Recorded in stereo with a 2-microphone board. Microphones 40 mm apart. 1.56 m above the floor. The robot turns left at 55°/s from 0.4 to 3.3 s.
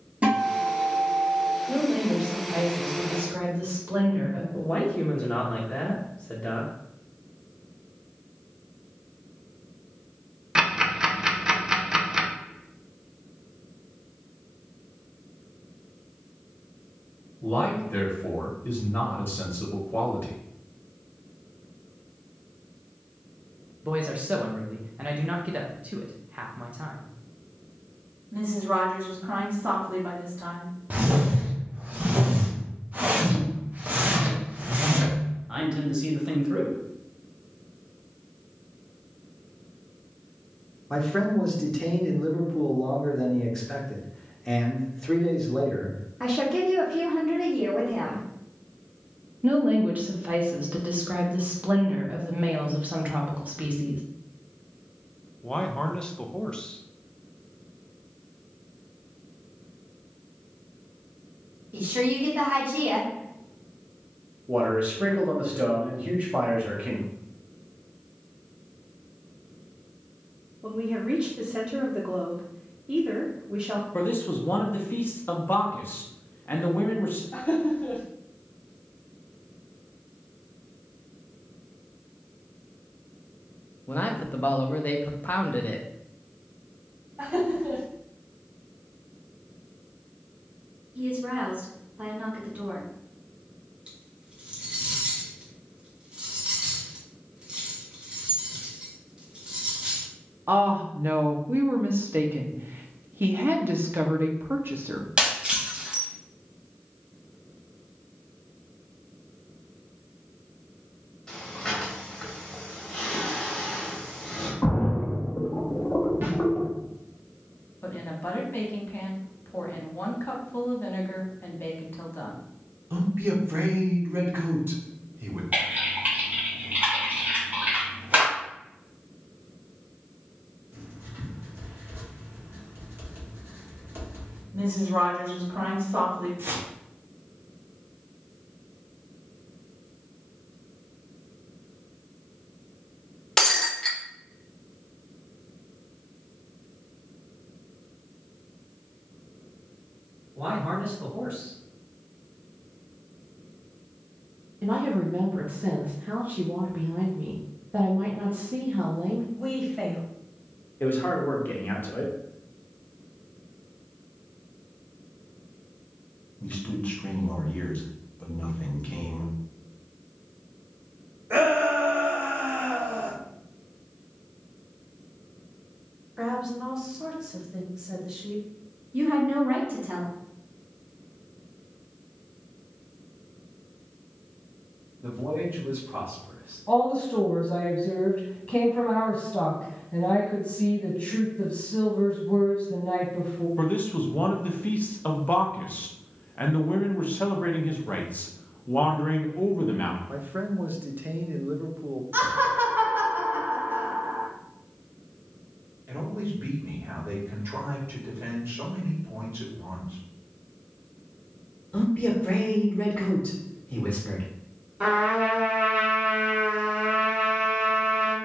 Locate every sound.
0.2 s a guitar: 40° right, 1.3 m; by 1.6 s 105° right, 1.3 m
1.7 s a woman speaking: 10° right, 1.9 m; by 4.4 s 100° right, 1.9 m
4.5 s a man speaking: 30° left (ahead or behind), 0.7 m
10.6 s ticking: 20° right (ahead or behind), 0.5 m
17.4 s a man speaking: 65° left (ahead or behind), 1.1 m
23.8 s a man speaking: 40° right (ahead or behind), 0.5 m
28.3 s a woman speaking: 60° right (ahead or behind), 1.6 m
30.9 s a whoosh: 45° right (ahead or behind), 0.8 m
35.5 s a man speaking: 20° right (ahead or behind), 1.2 m
40.9 s a man speaking: 15° left (ahead or behind), 0.7 m
46.2 s a woman speaking: 15° right (ahead or behind), 0.7 m
49.4 s a woman speaking: 45° right (ahead or behind), 0.9 m
55.4 s a man speaking: 20° left (ahead or behind), 0.5 m
61.7 s a woman speaking: 55° right (ahead or behind), 1.5 m
64.5 s a man speaking: 40° right (ahead or behind), 0.9 m
70.6 s a woman speaking: 20° right (ahead or behind), 0.6 m
73.9 s a man speaking: 60° left (ahead or behind), 0.6 m
77.3 s laughter: 45° left (ahead or behind), 0.7 m
83.9 s a man speaking: 50° left (ahead or behind), 0.6 m
87.2 s laughter: 60° right (ahead or behind), 2 m
91.0 s a woman speaking: 45° right (ahead or behind), 2 m
93.9 s cutlery clinking: 25° right (ahead or behind), 0.9 m
100.5 s a woman speaking: 70° right (ahead or behind), 0.6 m
105.2 s breaking glass: 25° right (ahead or behind), 1.0 m
111.3 s breathing: 15° left (ahead or behind), 1.3 m
114.6 s a splash: 30° left (ahead or behind), 0.8 m
116.2 s a snare drum: 70° right (ahead or behind), 1.1 m
117.8 s a woman speaking: 80° left, 1.1 m
122.9 s a man speaking: 75° right (ahead or behind), 1.0 m
125.5 s typing on a keyboard: 45° right (ahead or behind), 2 m
130.7 s writing: 75° right (ahead or behind), 1.4 m
134.5 s a woman speaking: 80° right, 2.0 m
136.4 s a whoosh: 75° right (ahead or behind), 0.6 m
143.4 s breaking glass: 15° left (ahead or behind), 0.6 m
150.3 s a man speaking: 70° right (ahead or behind), 2 m
154.6 s a woman speaking: 50° right (ahead or behind), 0.7 m
159.3 s a woman speaking: 5° right (ahead or behind), 1.0 m
160.8 s a man speaking: 55° left (ahead or behind), 0.9 m
166.4 s a man speaking: 35° left (ahead or behind), 1.0 m
171.3 s a shout: 75° right (ahead or behind), 1.4 m
176.2 s a woman speaking: 20° right (ahead or behind), 1.1 m
178.9 s a woman speaking: 55° right (ahead or behind), 1.3 m
185.0 s a man speaking: 60° right (ahead or behind), 1.3 m
186.7 s a woman speaking: 30° left (ahead or behind), 1.2 m
193.6 s a man speaking: 45° left (ahead or behind), 0.6 m
200.1 s a man speaking: 55° right (ahead or behind), 0.6 m
202.1 s laughter: 70° right (ahead or behind), 0.9 m
205.9 s a man speaking: 80° right, 1.7 m
211.7 s a man speaking: 30° left (ahead or behind), 1.0 m
214.8 s a trumpet: 35° right (ahead or behind), 1.5 m